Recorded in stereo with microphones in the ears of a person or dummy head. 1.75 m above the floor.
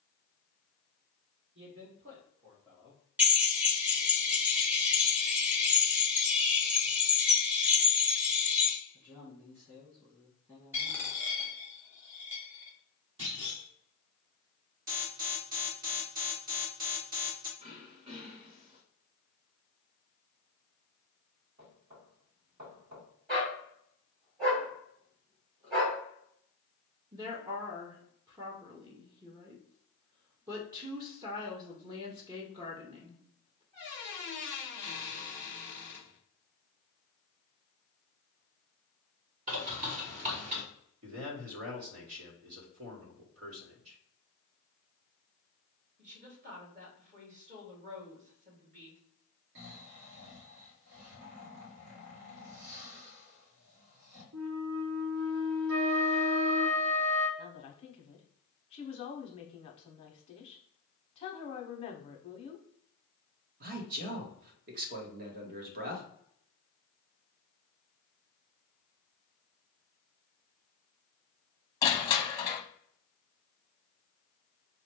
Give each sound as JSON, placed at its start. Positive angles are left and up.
{"t": 1.6, "sound": "a man speaking", "side_deg": -60, "distance_m": 1.4}
{"t": 3.2, "sound": "a drill", "side_deg": -5, "distance_m": 0.7}
{"t": 8.9, "sound": "a man speaking", "side_deg": -10, "distance_m": 1.7}
{"t": 10.7, "sound": "a dropped coin", "side_deg": -10, "distance_m": 1.4}
{"t": 13.2, "sound": "a clunk", "side_deg": -40, "distance_m": 2.5}
{"t": 14.9, "sound": "an alarm", "side_deg": -50, "distance_m": 2.0}
{"t": 17.6, "sound": "throat clearing", "side_deg": -35, "distance_m": 0.8}
{"t": 21.6, "sound": "knocking", "side_deg": -40, "distance_m": 1.5}
{"t": 23.3, "sound": "a dog barking", "side_deg": -25, "distance_m": 2.5}
{"t": 27.1, "sound": "a woman speaking", "side_deg": -20, "distance_m": 0.7}
{"t": 33.7, "sound": "a squeak", "side_deg": -35, "distance_m": 2.5}
{"t": 39.5, "sound": "a bird", "side_deg": -40, "distance_m": 1.2}
{"t": 41.0, "sound": "a man speaking", "side_deg": -75, "distance_m": 1.2}
{"t": 46.0, "sound": "a woman speaking", "side_deg": -40, "distance_m": 2.0}
{"t": 49.5, "sound": "snoring", "side_deg": -65, "distance_m": 1.2}
{"t": 54.3, "sound": "a flute", "side_deg": -70, "distance_m": 0.6}
{"t": 55.7, "sound": "a flute", "side_deg": -85, "distance_m": 1.2}
{"t": 57.4, "sound": "a woman speaking", "side_deg": 30, "distance_m": 0.7}
{"t": 63.6, "sound": "a man speaking", "side_deg": -50, "distance_m": 1.2}
{"t": 71.8, "sound": "crushing", "side_deg": 25, "distance_m": 0.8}